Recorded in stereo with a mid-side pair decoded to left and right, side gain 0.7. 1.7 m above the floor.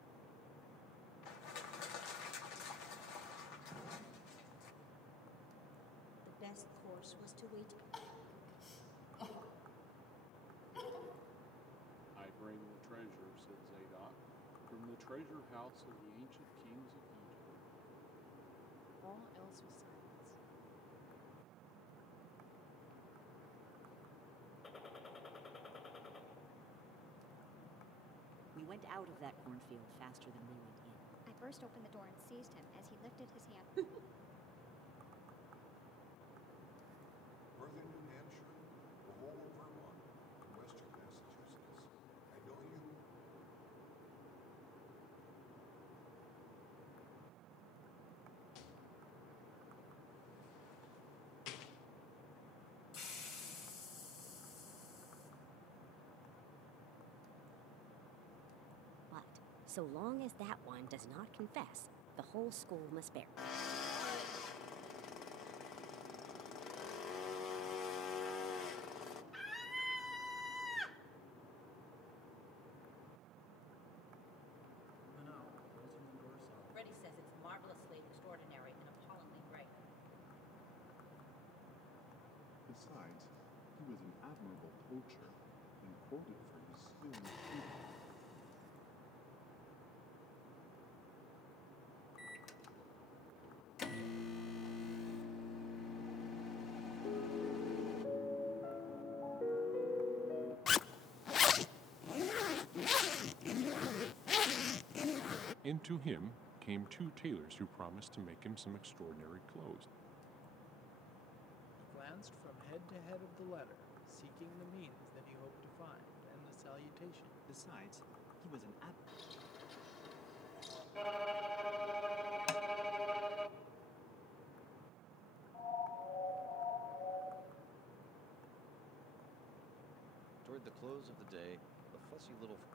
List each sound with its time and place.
1.2 s crushing: 65° left, 4 m
3.7 s an explosion: 5° right, 1.8 m
6.2 s a woman speaking: 65° left, 3 m
7.9 s crying: 25° left, 10 m
12.2 s a man speaking: 5° left, 1.4 m
19.0 s a woman speaking: 50° left, 2.5 m
24.6 s a gunshot: 20° left, 9 m
28.6 s a man speaking: 35° right, 0.9 m
31.3 s a woman speaking: 10° left, 1.3 m
33.8 s a giggle: 45° right, 1.0 m
37.5 s a man speaking: 40° left, 9 m
48.5 s a rattle: 60° left, 0.9 m
52.9 s a hiss: 65° left, 8.5 m
59.1 s a woman speaking: 70° right, 0.6 m
63.4 s a drill: 50° left, 2.5 m
69.3 s a scream: 10° left, 1.3 m
75.0 s a man speaking: 20° left, 10 m
76.7 s a woman speaking: 70° left, 6 m
82.7 s a man speaking: 40° left, 2 m
87.1 s an explosion: 20° left, 7 m
92.2 s a microwave: 40° left, 3.5 m
97.0 s a piano: 20° left, 1.8 m
100.7 s a zipper: 35° left, 0.5 m
105.6 s a man speaking: 30° right, 0.5 m
111.8 s a man speaking: 45° left, 1.3 m
117.5 s a man speaking: 25° left, 1.7 m
119.1 s a bird: 35° left, 5 m
121.0 s a violin: 5° left, 2.5 m
122.5 s tapping: 50° left, 0.7 m
125.5 s a siren: 70° left, 9.5 m
130.4 s a man speaking: 35° right, 0.6 m